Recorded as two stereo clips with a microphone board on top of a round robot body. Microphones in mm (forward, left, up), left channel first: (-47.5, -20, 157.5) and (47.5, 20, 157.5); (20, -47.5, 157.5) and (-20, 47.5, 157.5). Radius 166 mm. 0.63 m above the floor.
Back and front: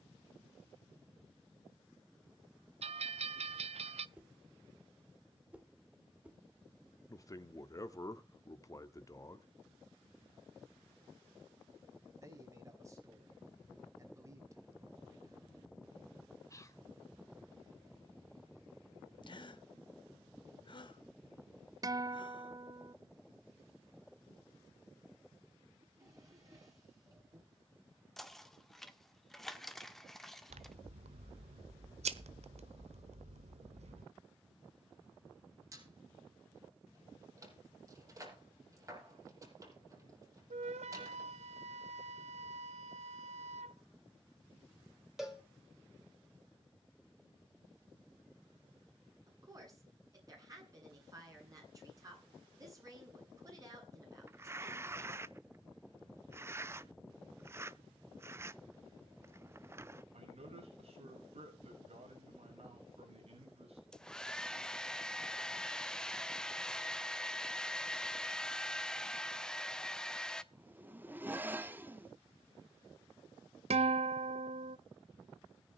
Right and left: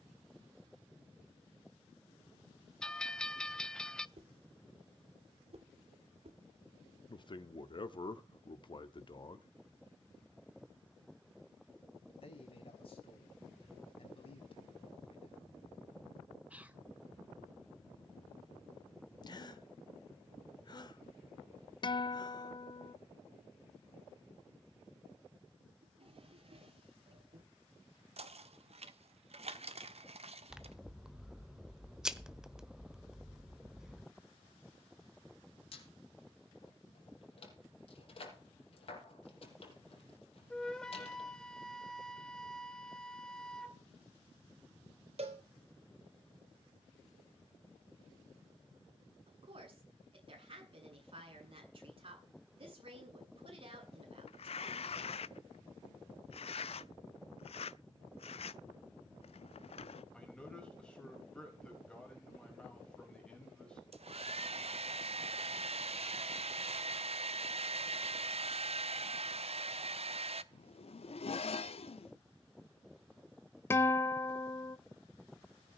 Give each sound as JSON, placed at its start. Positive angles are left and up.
{"t": 2.8, "sound": "a bell", "azimuth_deg": 15, "distance_m": 0.6}
{"t": 4.2, "sound": "a whoosh", "azimuth_deg": 95, "distance_m": 3.0}
{"t": 7.1, "sound": "a man speaking", "azimuth_deg": -105, "distance_m": 2.0}
{"t": 12.2, "sound": "a man speaking", "azimuth_deg": -40, "distance_m": 5.5}
{"t": 16.5, "sound": "whispering", "azimuth_deg": 180, "distance_m": 0.9}
{"t": 19.2, "sound": "a gasp", "azimuth_deg": -115, "distance_m": 1.5}
{"t": 21.8, "sound": "a guitar", "azimuth_deg": -30, "distance_m": 0.5}
{"t": 25.8, "sound": "a drawer", "azimuth_deg": 80, "distance_m": 10.0}
{"t": 28.2, "sound": "knocking", "azimuth_deg": 115, "distance_m": 1.7}
{"t": 30.5, "sound": "scissors", "azimuth_deg": 30, "distance_m": 1.1}
{"t": 35.7, "sound": "a squeak", "azimuth_deg": -40, "distance_m": 6.0}
{"t": 40.5, "sound": "a flute", "azimuth_deg": 15, "distance_m": 0.7}
{"t": 45.2, "sound": "a cowbell", "azimuth_deg": 110, "distance_m": 4.0}
{"t": 49.3, "sound": "a woman speaking", "azimuth_deg": 75, "distance_m": 9.0}
{"t": 54.3, "sound": "tearing paper", "azimuth_deg": -45, "distance_m": 0.6}
{"t": 60.1, "sound": "a man speaking", "azimuth_deg": 15, "distance_m": 5.5}
{"t": 63.9, "sound": "a hair dryer", "azimuth_deg": 120, "distance_m": 1.0}
{"t": 70.5, "sound": "a zipper", "azimuth_deg": -50, "distance_m": 1.1}
{"t": 73.7, "sound": "a guitar", "azimuth_deg": 0, "distance_m": 0.5}